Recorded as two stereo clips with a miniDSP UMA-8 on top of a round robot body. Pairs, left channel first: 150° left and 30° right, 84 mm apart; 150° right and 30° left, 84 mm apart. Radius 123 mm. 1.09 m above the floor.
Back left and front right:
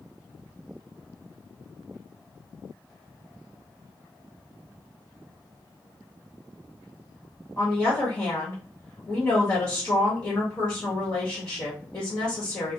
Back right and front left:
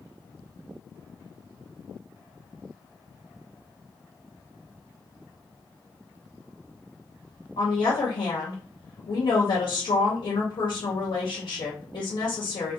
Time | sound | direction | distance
7.6 | a woman speaking | 145° right | 1.5 m